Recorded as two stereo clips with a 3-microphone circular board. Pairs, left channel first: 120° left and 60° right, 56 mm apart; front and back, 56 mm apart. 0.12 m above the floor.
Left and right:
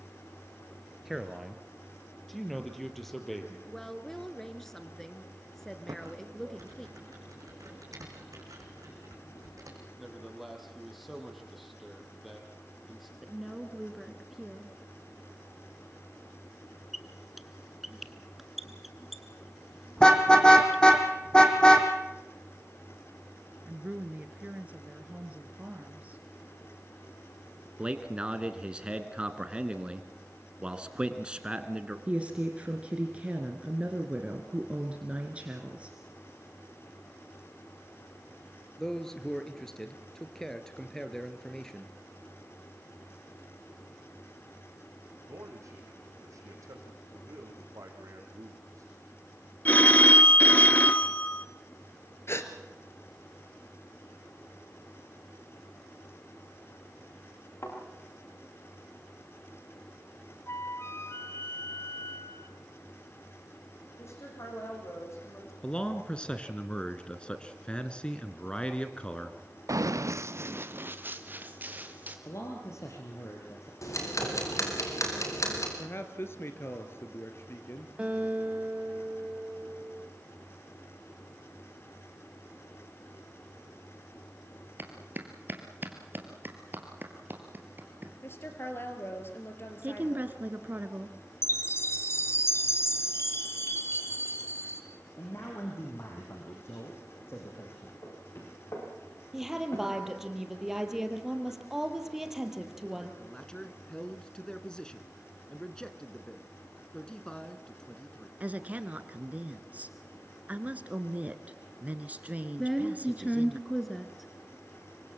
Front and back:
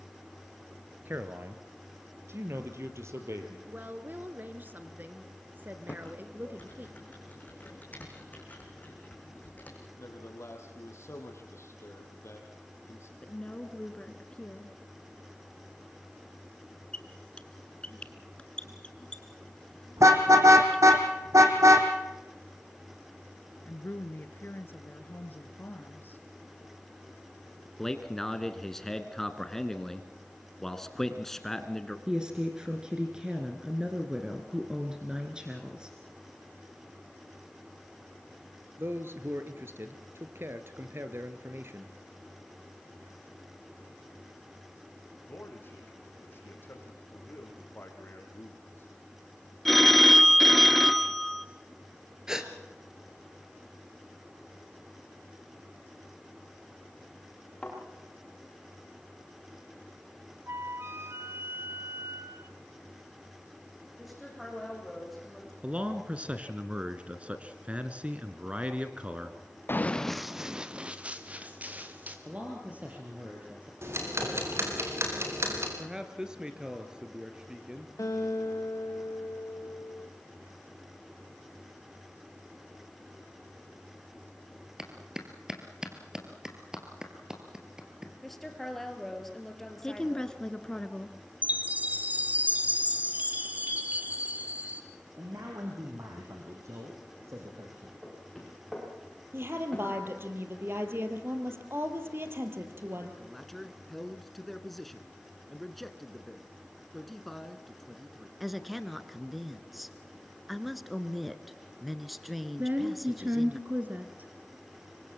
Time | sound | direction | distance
1.1 | a man speaking | 145° right | 1.7 m
3.7 | a woman speaking | 160° right | 1.4 m
5.9 | typing on a keyboard | 55° right | 4 m
10.0 | a man speaking | 30° left | 4.5 m
13.2 | a woman speaking | 15° left | 1.1 m
16.9 | a squeak | 20° left | 1.1 m
20.0 | a car horn | 165° right | 2.5 m
23.6 | a woman speaking | 15° right | 1.3 m
27.8 | a man speaking | 65° right | 1.1 m
32.1 | a woman speaking | 115° right | 1.7 m
38.8 | a man speaking | 160° right | 1.8 m
45.3 | a man speaking | 45° right | 5 m
49.6 | a phone ringing | 85° left | 0.9 m
52.3 | a gasp | 105° left | 1.7 m
57.6 | a thud | 75° left | 9.5 m
60.5 | a flute | 150° left | 0.9 m
64.0 | a woman speaking | 90° left | 8 m
65.6 | a man speaking | 160° left | 1.5 m
69.7 | running footsteps | 45° right | 0.6 m
72.2 | a man speaking | 120° left | 3.5 m
73.8 | ticking | 145° left | 6.5 m
75.8 | a man speaking | 110° left | 2 m
78.0 | a guitar | 10° left | 3.5 m
84.8 | a clap | 105° right | 2.5 m
88.2 | a woman speaking | 85° left | 3 m
89.8 | a woman speaking | 70° right | 1.4 m
91.4 | a chime | 130° left | 2 m
95.2 | a man speaking | 160° left | 4.5 m
98.0 | knocking | 90° left | 9 m
99.3 | a woman speaking | 140° right | 3 m
103.2 | a man speaking | 80° left | 1.2 m
108.4 | a woman speaking | 90° right | 1.2 m
112.6 | a woman speaking | 150° right | 1.3 m